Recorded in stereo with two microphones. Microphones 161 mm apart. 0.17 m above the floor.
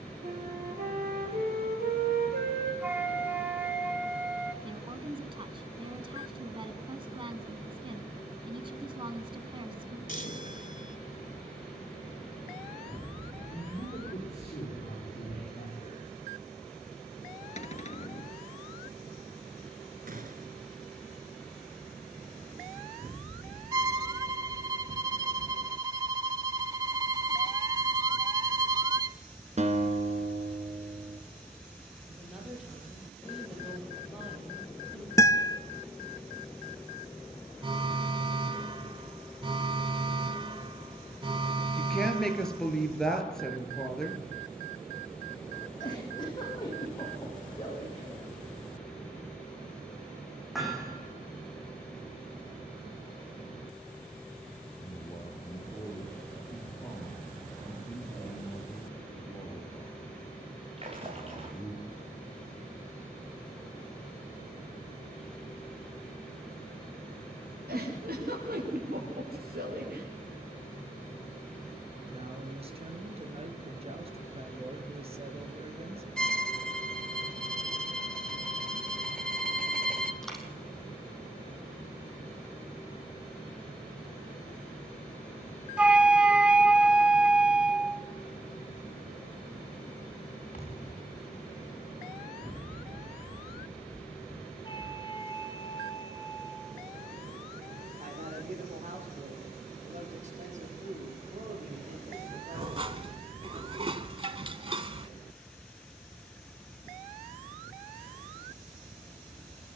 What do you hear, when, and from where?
0.2 s a flute: 75° right (ahead or behind), 4.5 m
2.8 s a flute: 10° right (ahead or behind), 0.9 m
4.6 s a woman speaking: 35° right (ahead or behind), 1.6 m
10.1 s a chime: 55° left (ahead or behind), 0.8 m
13.5 s a man speaking: 45° left (ahead or behind), 8.5 m
17.6 s a cupboard door: 50° left (ahead or behind), 1.0 m
20.1 s a gunshot: 65° right (ahead or behind), 1.3 m
23.7 s a violin: 25° right (ahead or behind), 0.6 m
29.6 s a guitar: 45° right (ahead or behind), 1.9 m
32.0 s a woman speaking: 5° right (ahead or behind), 7 m
35.2 s a guitar: 20° left (ahead or behind), 0.5 m
37.6 s an alarm: 35° right (ahead or behind), 1.1 m
41.8 s a woman speaking: 5° left (ahead or behind), 3.5 m
45.8 s a giggle: 25° left (ahead or behind), 8 m
50.5 s hammering: centre (ahead or behind), 10 m
54.8 s a man speaking: 15° left (ahead or behind), 4 m
60.8 s a splash: 40° right (ahead or behind), 5.5 m
67.7 s a giggle: 70° right (ahead or behind), 9 m
72.1 s a man speaking: 40° right (ahead or behind), 3 m
76.2 s a violin: 5° left (ahead or behind), 1.3 m
80.2 s a dropped coin: 5° left (ahead or behind), 4 m
85.8 s a flute: 5° right (ahead or behind), 0.5 m
90.5 s a thud: 50° left (ahead or behind), 5.5 m
94.6 s a flute: 30° left (ahead or behind), 3 m
98.0 s a man speaking: 45° right (ahead or behind), 8 m
102.5 s dishes clattering: 35° right (ahead or behind), 0.9 m